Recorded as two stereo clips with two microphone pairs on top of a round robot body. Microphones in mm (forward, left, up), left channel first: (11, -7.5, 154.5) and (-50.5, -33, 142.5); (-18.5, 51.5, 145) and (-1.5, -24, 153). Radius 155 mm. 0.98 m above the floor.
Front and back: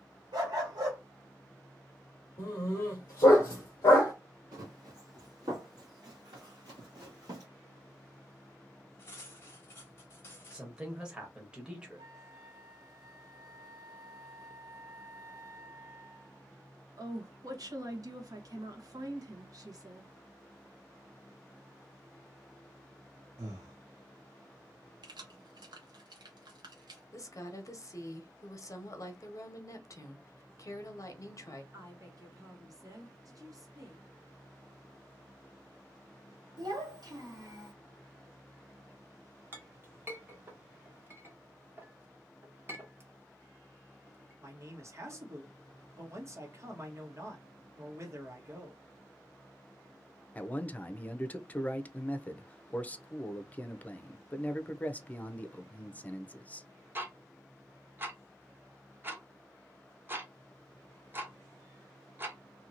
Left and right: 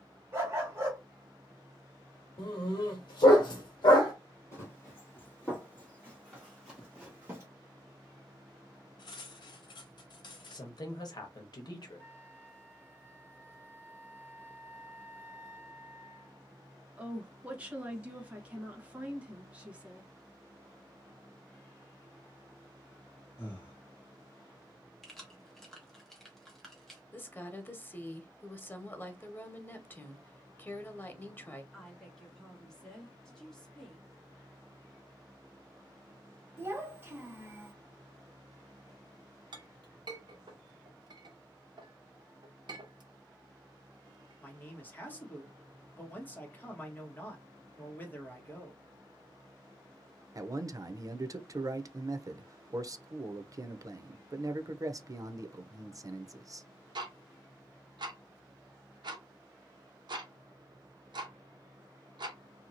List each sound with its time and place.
0.3 s a dog barking: 130° right, 1.1 m
2.4 s a dog barking: 75° left, 0.9 m
4.5 s running footsteps: 160° left, 1.9 m; by 7.5 s 130° right, 1.2 m
9.0 s cutlery clinking: 80° left, 0.5 m
10.5 s a woman speaking: 130° left, 1.1 m
12.0 s a flute: straight behind, 1.0 m
17.0 s a woman speaking: 150° right, 1.3 m
23.4 s breathing: 160° left, 0.5 m
25.0 s keys jangling: 170° right, 1.1 m
27.1 s a woman speaking: 55° left, 1.1 m
31.7 s a woman speaking: 175° right, 1.5 m
36.6 s a child speaking: 140° right, 1.5 m
39.5 s a clink: 100° right, 1.1 m
44.4 s a man speaking: 165° left, 1.5 m
50.4 s a man speaking: 50° right, 0.7 m
57.0 s ticking: 100° right, 0.9 m